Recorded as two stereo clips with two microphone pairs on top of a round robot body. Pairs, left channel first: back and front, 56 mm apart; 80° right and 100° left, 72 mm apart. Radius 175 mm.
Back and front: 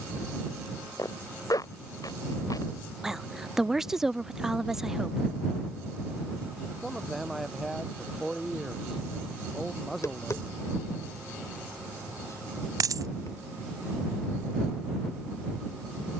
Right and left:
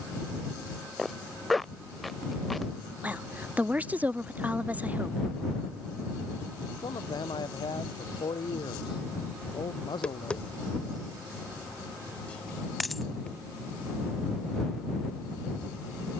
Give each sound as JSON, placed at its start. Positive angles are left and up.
{"t": 1.0, "sound": "a zipper", "azimuth_deg": -165}
{"t": 3.0, "sound": "a woman speaking", "azimuth_deg": 50}
{"t": 6.8, "sound": "a man speaking", "azimuth_deg": -90}
{"t": 9.8, "sound": "tapping", "azimuth_deg": -150}
{"t": 12.8, "sound": "a dropped coin", "azimuth_deg": 10}